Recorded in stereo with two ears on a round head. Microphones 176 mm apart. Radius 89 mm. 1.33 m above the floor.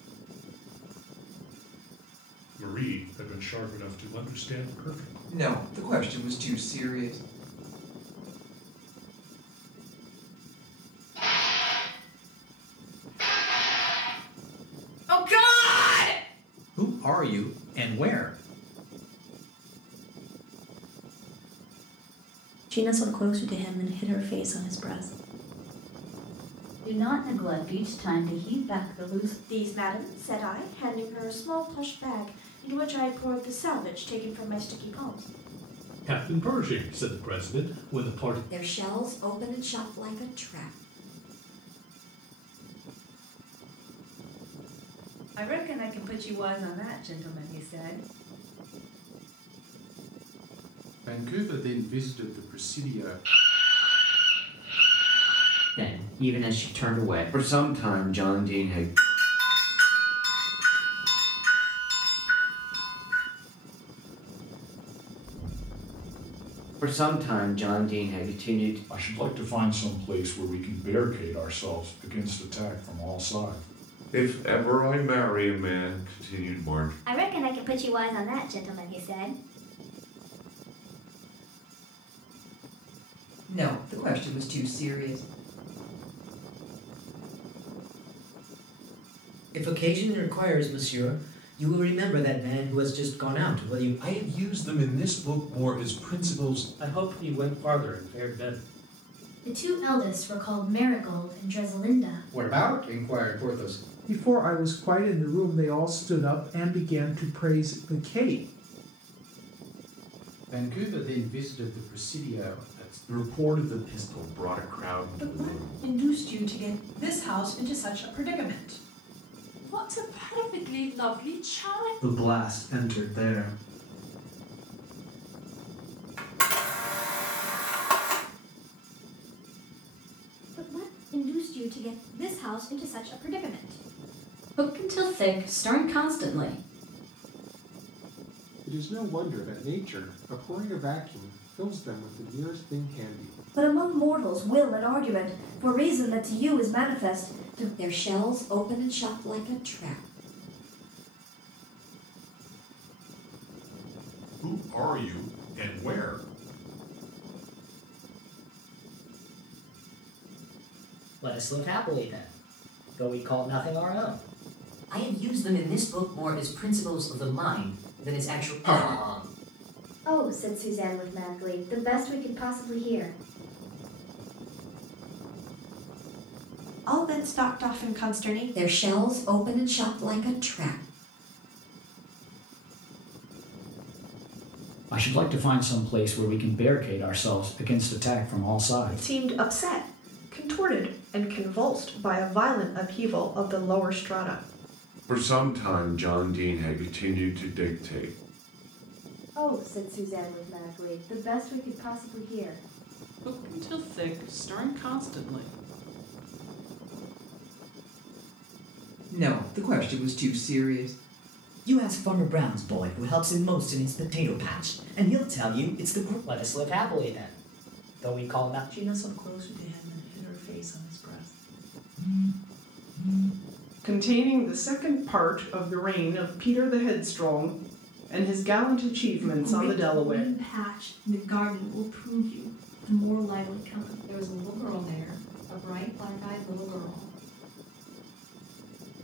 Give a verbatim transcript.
Marie had been sharp enough to understand perfectly. No, the question was too serious. Oh, God! Who are you and where? She nestled closer to him and hid her face on his breast. Do not neglect each time to heap back the loose... These, madam, said I, handing her a small plush bag, into which I had poured the salvage taken from my sticky palms. Captain Pershing, said the president, when the party... Their shells open and shut like a trap. I reckon I can put you wise on that, gentlemen, he said. Vancouver then visited the Presidio. Then, even as she turned away, for some time John Dean had... For some time, John Dean had continued... I should like to find some place where we can barricade ourselves against attack from all sides. If ever I marry a man, continued Mark. I reckon I can put you wise on that, gentlemen, he said. No, the question was too serious. If occasion requires, monsieur, you will remember that man who has just gone out, will you? I have used them in this book more as principles. I hope you went farther and fared better. The two eldest were called Marigold and Dressalinda. What about? Inquired Porthos. Before I was quite in the room, they all stood up and began to praise the cake. Vancouver then visited the Presidio. The report of the pistol brought a crowd into the room. But what induced you to get this house into such a predicament? What a perfectly lovely child. The blast entered there. But what induced you to get this house into such a predicament? Hooked until thick, stirring constantly. It is no wonder that nature, abhorring a vacuum, fills them with the nearest thing handy. But among mortals, will and argument, for reason that to you is manifest, to their shells open and shut like a trap. Who are you and where? Let us live happily then, though we call nothing our own. I have used them in this book more as principles of the mind than as actual... Oh, said Suzanne with mad glee, the best we could possibly hear. All then stalked off in consternation. Their shells open and shut like a trap. I should like to find some place where we can barricade ourselves against attack from all sides. It seemed upset, contorted, and convulsed by a violent upheaval of the lower strata. For some time, John Dean had continued to dictate. Oh, said Suzanne with mad glee, the best we could possibly hear. Hooked until thick, stirring constantly. No, the question was too serious. You ask Farmer Brown's boy, who helps him most in his potato patch, and he'll tell you it's the group. Let us live happily then, though we call that. She nestled closer to him and hid her face on his breast. Containing the second part of the reign of Peter the Headstrong and his gallant achievements the on the Delaware. The green patch in the garden will prove you the more lively company. There was a little girl there, a bright, black-eyed little girl.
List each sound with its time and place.
2.6 s a man speaking: 45° left (ahead or behind), 0.8 m
5.3 s a woman speaking: 35° right (ahead or behind), 1.2 m
11.2 s dishes clattering: 15° left (ahead or behind), 2 m
15.1 s a shout: 60° left (ahead or behind), 1.0 m
16.8 s a man speaking: 50° left (ahead or behind), 0.6 m
22.7 s a woman speaking: centre (ahead or behind), 0.9 m
26.8 s a woman speaking: 15° left (ahead or behind), 2 m
29.5 s a woman speaking: 70° left (ahead or behind), 0.8 m
36.0 s a man speaking: 15° right (ahead or behind), 1.6 m
38.5 s a woman speaking: 55° left (ahead or behind), 0.9 m
45.4 s a woman speaking: 55° right (ahead or behind), 0.8 m
51.1 s a man speaking: 80° right, 0.6 m
53.2 s a scream: 35° right (ahead or behind), 1.3 m
55.8 s a man speaking: 25° right (ahead or behind), 1.6 m
57.3 s a man speaking: 10° left (ahead or behind), 1.2 m
59.0 s a doorbell: 15° right (ahead or behind), 2 m
65.2 s an explosion: 25° right (ahead or behind), 1.4 m
66.8 s a man speaking: 5° left (ahead or behind), 1.3 m
68.9 s a man speaking: 5° left (ahead or behind), 1.3 m
74.1 s a man speaking: 40° left (ahead or behind), 0.7 m
77.1 s a woman speaking: 75° right (ahead or behind), 0.8 m
83.5 s a woman speaking: 35° left (ahead or behind), 0.8 m
89.5 s a man speaking: 55° right (ahead or behind), 0.9 m
94.0 s a man speaking: 5° left (ahead or behind), 2 m
96.8 s a man speaking: centre (ahead or behind), 1.6 m
99.5 s a woman speaking: 30° left (ahead or behind), 2 m
102.3 s a man speaking: 15° right (ahead or behind), 1.5 m
104.1 s a woman speaking: 15° right (ahead or behind), 0.6 m
110.5 s a man speaking: 15° left (ahead or behind), 1.8 m
113.1 s a man speaking: 10° right (ahead or behind), 2 m
115.2 s a woman speaking: 15° left (ahead or behind), 2 m
119.6 s a woman speaking: 55° left (ahead or behind), 0.7 m
122.0 s a man speaking: 50° left (ahead or behind), 1.2 m
126.2 s a camera shutter: 5° right (ahead or behind), 0.9 m
130.6 s a woman speaking: 5° left (ahead or behind), 1.3 m
134.6 s a woman speaking: 10° right (ahead or behind), 1.9 m
138.7 s a man speaking: 20° right (ahead or behind), 1.9 m
143.6 s a woman speaking: 35° right (ahead or behind), 1.3 m
147.8 s a woman speaking: 30° left (ahead or behind), 1.7 m
154.4 s a man speaking: 50° left (ahead or behind), 0.9 m
161.2 s a man speaking: 60° left (ahead or behind), 1.1 m
164.9 s a man speaking: 5° right (ahead or behind), 2 m
168.6 s laughter: 30° left (ahead or behind), 1.6 m
170.1 s a woman speaking: 25° left (ahead or behind), 1.6 m
176.9 s a woman speaking: 85° right, 0.9 m
178.6 s a woman speaking: 20° right (ahead or behind), 1.6 m
184.9 s a man speaking: 40° left (ahead or behind), 0.8 m
188.9 s a woman speaking: 5° left (ahead or behind), 0.7 m
195.1 s a man speaking: 55° right (ahead or behind), 0.8 m
199.3 s a woman speaking: 10° right (ahead or behind), 1.1 m
203.2 s a woman speaking: 65° right (ahead or behind), 0.6 m
209.1 s a woman speaking: 40° right (ahead or behind), 0.5 m
211.7 s a man speaking: 45° right (ahead or behind), 1.0 m
216.3 s a man speaking: 20° left (ahead or behind), 2 m
218.7 s a woman speaking: 15° left (ahead or behind), 1.7 m
222.0 s a phone buzzing: 50° left (ahead or behind), 1.2 m
223.8 s a woman speaking: 10° right (ahead or behind), 0.8 m
229.2 s a woman speaking: 45° left (ahead or behind), 1.3 m
234.1 s a woman speaking: 25° left (ahead or behind), 2.0 m